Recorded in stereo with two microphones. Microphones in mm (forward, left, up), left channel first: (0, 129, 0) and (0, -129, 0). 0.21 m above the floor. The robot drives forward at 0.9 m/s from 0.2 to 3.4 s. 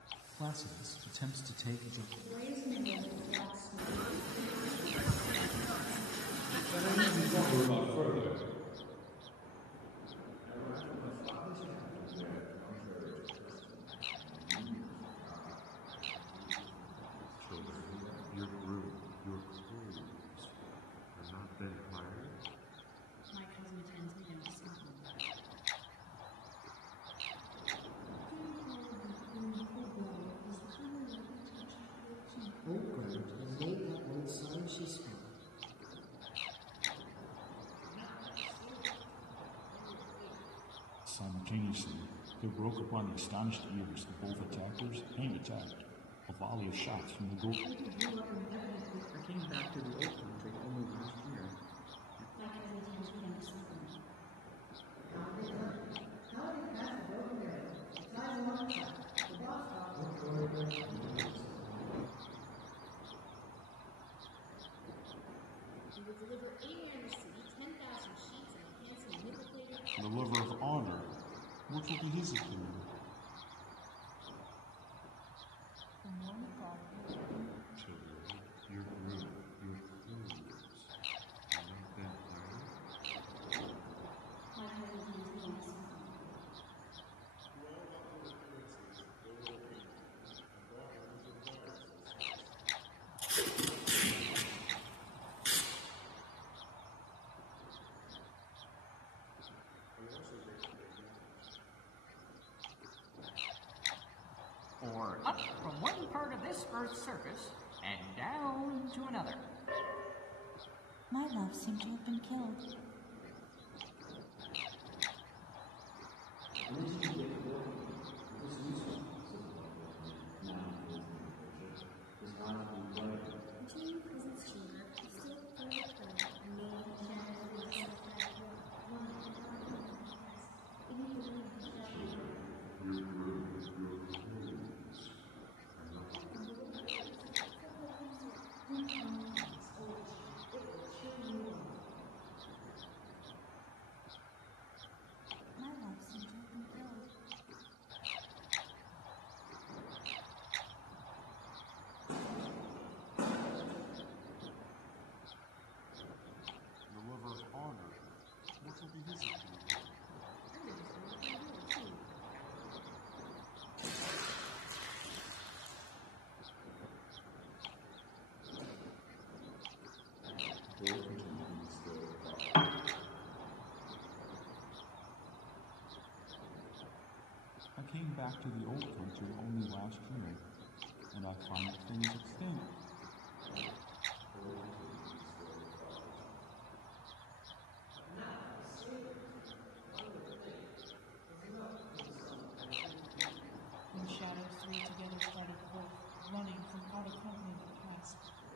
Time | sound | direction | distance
0.3 | a man speaking | 15° right (ahead or behind) | 1.1 m
2.2 | a woman speaking | 40° right (ahead or behind) | 5.5 m
3.8 | frying | 70° right (ahead or behind) | 0.8 m
6.7 | a man speaking | 5° right (ahead or behind) | 6 m
10.4 | a man speaking | 70° right (ahead or behind) | 5 m
17.2 | a man speaking | 10° left (ahead or behind) | 2.5 m
23.3 | a woman speaking | 45° left (ahead or behind) | 2.0 m
28.2 | a woman speaking | 45° left (ahead or behind) | 3 m
32.6 | a man speaking | 20° right (ahead or behind) | 2.5 m
37.8 | a man speaking | 75° left (ahead or behind) | 4 m
41.1 | a man speaking | 30° right (ahead or behind) | 1.1 m
47.6 | a woman speaking | 60° right (ahead or behind) | 2 m
49.1 | a man speaking | 5° right (ahead or behind) | 3 m
52.4 | a woman speaking | 30° left (ahead or behind) | 7 m
55.1 | a man speaking | 35° right (ahead or behind) | 4 m
60.0 | a man speaking | 65° right (ahead or behind) | 7 m
66.0 | a woman speaking | 20° left (ahead or behind) | 2.5 m
70.0 | a man speaking | 25° right (ahead or behind) | 1.1 m
76.0 | a woman speaking | 15° right (ahead or behind) | 1.0 m
77.6 | a man speaking | 45° right (ahead or behind) | 1.8 m
84.5 | a woman speaking | 20° left (ahead or behind) | 7 m
87.5 | a man speaking | 35° left (ahead or behind) | 3 m
93.2 | tape being pulled | 55° right (ahead or behind) | 2 m
100.0 | a man speaking | 50° right (ahead or behind) | 3.5 m
104.8 | a man speaking | 5° right (ahead or behind) | 1.3 m
109.7 | a bell | 75° right (ahead or behind) | 9.5 m
111.1 | a woman speaking | 20° right (ahead or behind) | 1.2 m
116.7 | a man speaking | 35° right (ahead or behind) | 9 m
123.6 | a woman speaking | 55° right (ahead or behind) | 2.5 m
126.8 | a woman speaking | 50° left (ahead or behind) | 5 m
131.6 | a man speaking | 75° right (ahead or behind) | 7 m
136.1 | a woman speaking | 15° left (ahead or behind) | 7 m
138.7 | a woman speaking | 35° right (ahead or behind) | 9.5 m
145.6 | a woman speaking | 15° right (ahead or behind) | 1.6 m
152.1 | a thud | 80° right | 6 m
156.9 | a man speaking | 15° right (ahead or behind) | 1.0 m
160.5 | a woman speaking | 35° left (ahead or behind) | 2.5 m
163.8 | crumpling | 10° right (ahead or behind) | 5.5 m
170.7 | a man speaking | 30° left (ahead or behind) | 3 m
172.5 | a piano | 25° left (ahead or behind) | 0.6 m
177.8 | a man speaking | 20° left (ahead or behind) | 1.0 m
184.2 | a man speaking | 40° right (ahead or behind) | 8.5 m
187.9 | a man speaking | 55° right (ahead or behind) | 9.5 m
193.9 | a woman speaking | 25° right (ahead or behind) | 1.1 m